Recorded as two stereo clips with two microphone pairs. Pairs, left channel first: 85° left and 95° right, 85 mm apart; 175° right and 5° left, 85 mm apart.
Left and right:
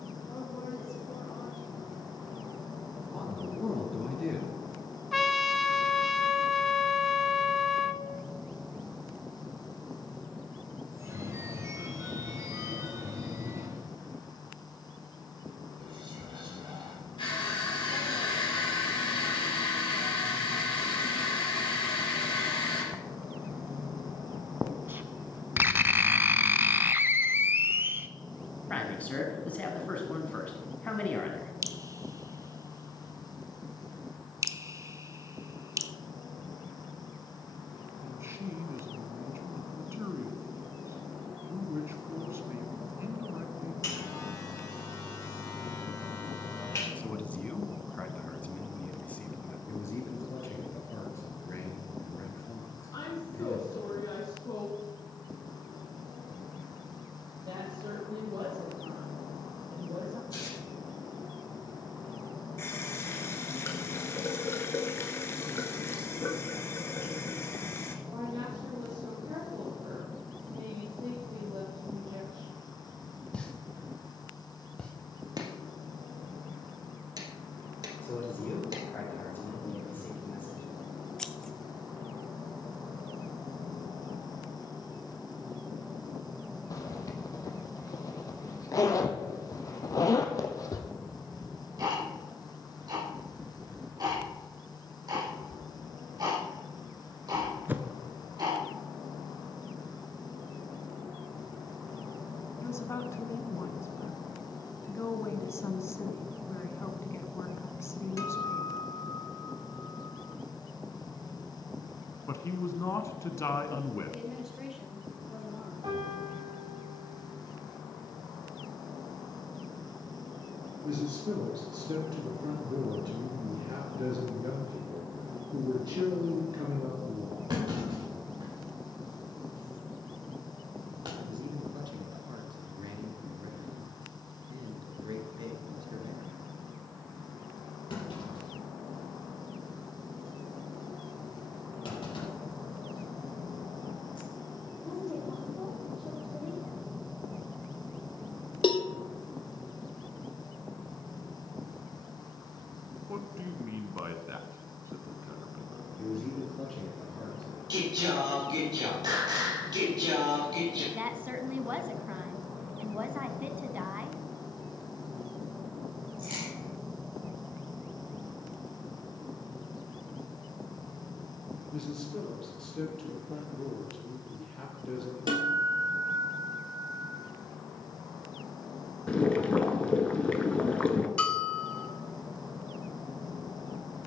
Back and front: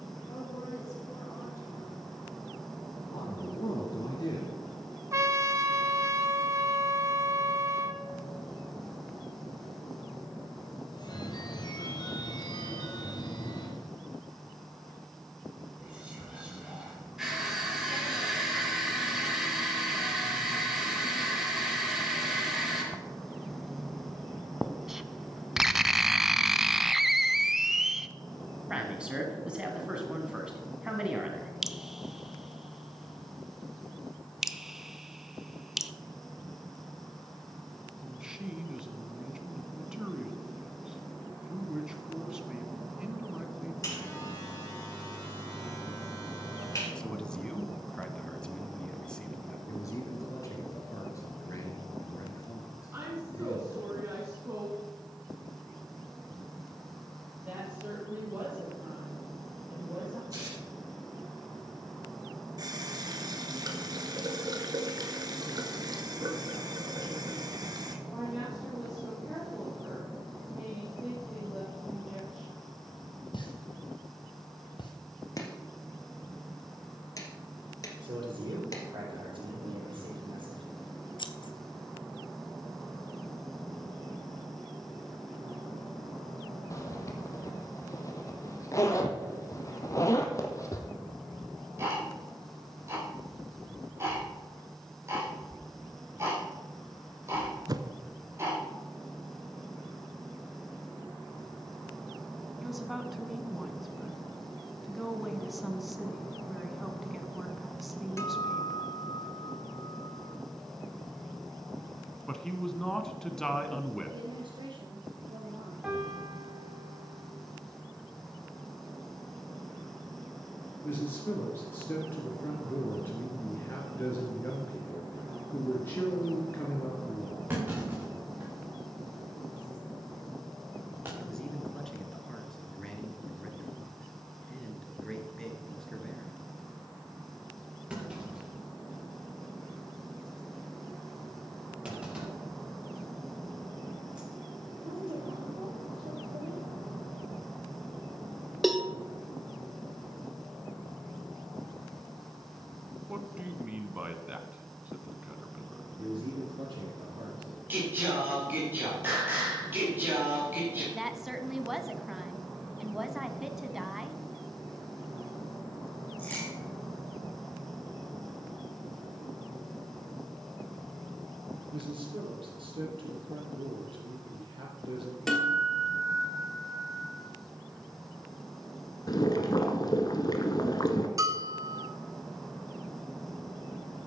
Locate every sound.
0.3 s a woman speaking: 130° left, 5 m
3.1 s a man speaking: 165° left, 2.5 m
5.1 s a trumpet: 5° right, 0.9 m
10.9 s a phone ringing: 150° right, 2 m
15.8 s whispering: 75° right, 4 m
17.2 s crushing: 90° left, 4 m
22.9 s writing: 80° right, 0.6 m
28.7 s a man speaking: 60° left, 1.7 m
31.6 s dripping: 80° right, 0.6 m
38.0 s a man speaking: 70° right, 1.4 m
43.8 s a buzzer: 135° left, 4.5 m
47.0 s a man speaking: 125° left, 1.1 m
49.7 s a man speaking: 140° left, 2.5 m
52.9 s a woman speaking: 60° left, 1.9 m
57.4 s a woman speaking: 65° right, 5 m
60.3 s tearing paper: 45° left, 5 m
62.6 s a running tap: 30° left, 1.5 m
68.0 s a woman speaking: 80° right, 4.5 m
73.3 s a pop: 165° left, 1.8 m
75.4 s chopping: 130° right, 2 m
78.0 s a man speaking: 20° left, 5 m
81.2 s scissors: 170° left, 0.9 m
86.7 s a zipper: 135° left, 1.5 m
91.3 s ticking: 55° right, 6.5 m
97.7 s a whoosh: 30° right, 0.8 m
102.6 s a woman speaking: 95° left, 1.6 m
108.2 s a guitar: 135° left, 1.2 m
112.3 s a man speaking: 105° left, 1.3 m
114.1 s a woman speaking: 10° right, 3.5 m
115.8 s a piano: 80° right, 5 m
120.8 s a man speaking: 115° right, 2.5 m
127.5 s a clunk: 60° right, 6 m
131.2 s a man speaking: 95° right, 1.9 m
137.9 s a clunk: 80° left, 4.5 m
144.8 s a woman speaking: 5° right, 4.5 m
148.6 s a cowbell: 95° left, 1.1 m
153.1 s a man speaking: 60° right, 1.2 m
156.0 s a man speaking: straight ahead, 4 m
157.7 s singing: 60° right, 5 m
160.9 s a woman speaking: 75° right, 1.1 m
166.2 s a crack: 110° right, 6.5 m
171.7 s a man speaking: 5° left, 4.5 m
175.3 s a guitar: 90° right, 2 m
179.1 s boiling: 160° left, 1.1 m
181.2 s a bell: 15° left, 1.2 m